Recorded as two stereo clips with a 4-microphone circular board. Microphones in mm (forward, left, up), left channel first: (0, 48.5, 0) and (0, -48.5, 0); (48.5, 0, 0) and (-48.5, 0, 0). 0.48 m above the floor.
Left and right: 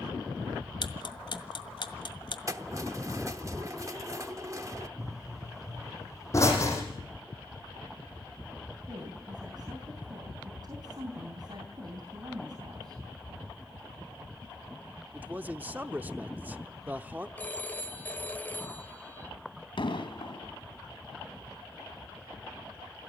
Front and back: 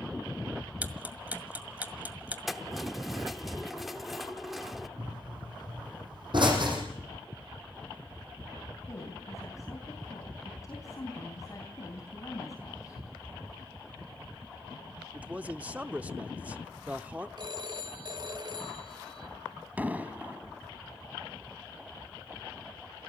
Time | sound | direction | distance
0.8 | ticking | 110° left | 1.7 m
2.5 | keys jangling | 90° right | 0.9 m
5.0 | a pop | 150° left | 7 m
8.9 | a woman speaking | 50° right | 3.5 m
15.1 | a man speaking | 130° right | 0.7 m
17.4 | a phone ringing | 160° left | 1.6 m
19.8 | an explosion | 110° left | 1.5 m